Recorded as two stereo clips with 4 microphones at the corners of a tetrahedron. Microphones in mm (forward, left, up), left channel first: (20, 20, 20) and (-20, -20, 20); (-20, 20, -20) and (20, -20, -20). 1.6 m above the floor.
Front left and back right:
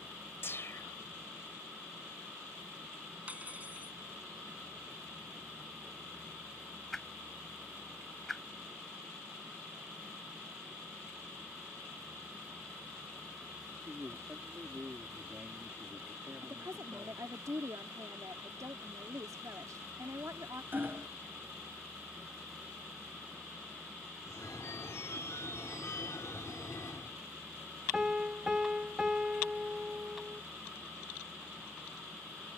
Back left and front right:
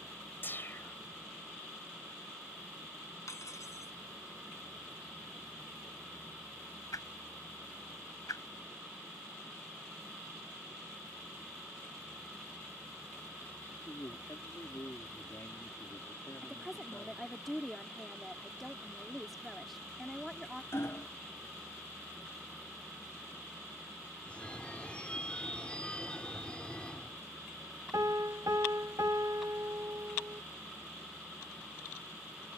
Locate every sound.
0.4 s a whoosh: 85° left
3.3 s cutlery clinking: 160° left
6.9 s a whoosh: 130° left
13.8 s a man speaking: 165° left
16.4 s a woman speaking: 135° right
20.7 s hammering: 175° left
24.2 s a phone ringing: 65° left
27.9 s a piano: 60° right